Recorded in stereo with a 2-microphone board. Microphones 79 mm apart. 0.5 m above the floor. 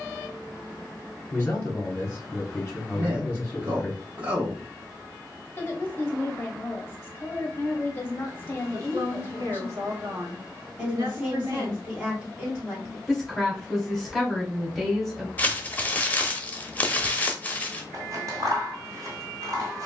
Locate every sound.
1.3 s a man speaking: 25° left (ahead or behind), 0.9 m
2.9 s a man speaking: 25° right (ahead or behind), 1.0 m
5.6 s a woman speaking: 25° left (ahead or behind), 0.8 m
8.7 s a woman speaking: 45° right (ahead or behind), 1.3 m
10.8 s a woman speaking: 10° right (ahead or behind), 2.5 m
13.1 s a woman speaking: centre (ahead or behind), 2.5 m
15.4 s crumpling: 20° left (ahead or behind), 0.7 m
17.9 s scissors: 50° right (ahead or behind), 1.5 m